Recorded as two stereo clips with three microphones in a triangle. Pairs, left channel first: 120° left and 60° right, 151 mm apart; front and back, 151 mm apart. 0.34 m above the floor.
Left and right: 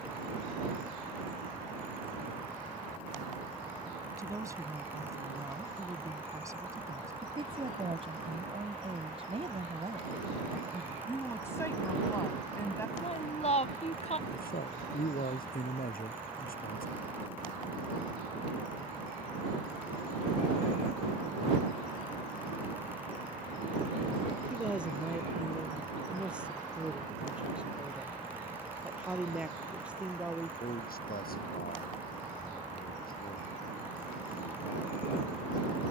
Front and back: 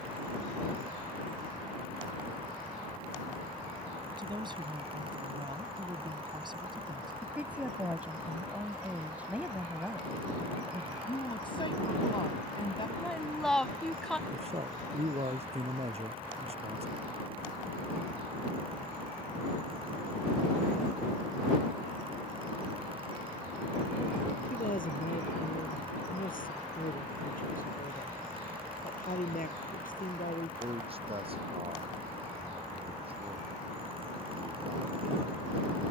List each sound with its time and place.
4.2 s a woman speaking: 125° right
7.2 s a woman speaking: 100° right
11.1 s a woman speaking: 50° left
13.0 s a woman speaking: 85° left
14.3 s a man speaking: 130° left
24.5 s a woman speaking: 25° left
30.6 s a man speaking: 130° left